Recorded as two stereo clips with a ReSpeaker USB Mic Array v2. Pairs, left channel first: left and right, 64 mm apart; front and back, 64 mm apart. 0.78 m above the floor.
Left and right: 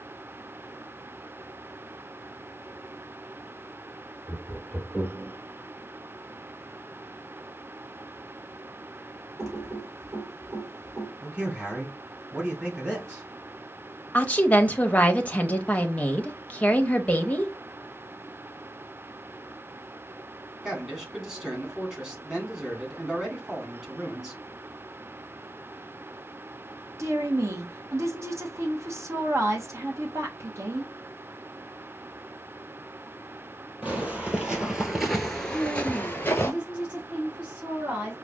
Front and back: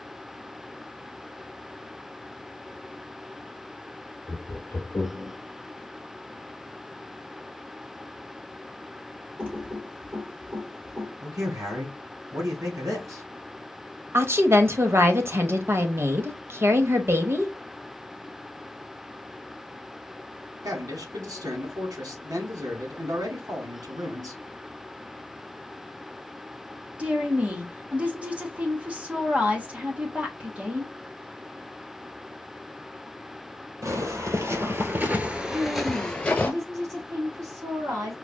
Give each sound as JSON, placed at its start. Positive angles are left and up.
{"t": 4.3, "sound": "laughter", "azimuth_deg": -50, "distance_m": 1.4}
{"t": 9.4, "sound": "typing on a keyboard", "azimuth_deg": -120, "distance_m": 2.0}
{"t": 11.2, "sound": "a man speaking", "azimuth_deg": -155, "distance_m": 3.0}
{"t": 14.1, "sound": "a woman speaking", "azimuth_deg": 150, "distance_m": 0.7}
{"t": 20.6, "sound": "a man speaking", "azimuth_deg": -170, "distance_m": 1.8}
{"t": 27.0, "sound": "a woman speaking", "azimuth_deg": -115, "distance_m": 0.9}
{"t": 33.8, "sound": "footsteps", "azimuth_deg": -155, "distance_m": 1.4}
{"t": 35.5, "sound": "a woman speaking", "azimuth_deg": -155, "distance_m": 1.8}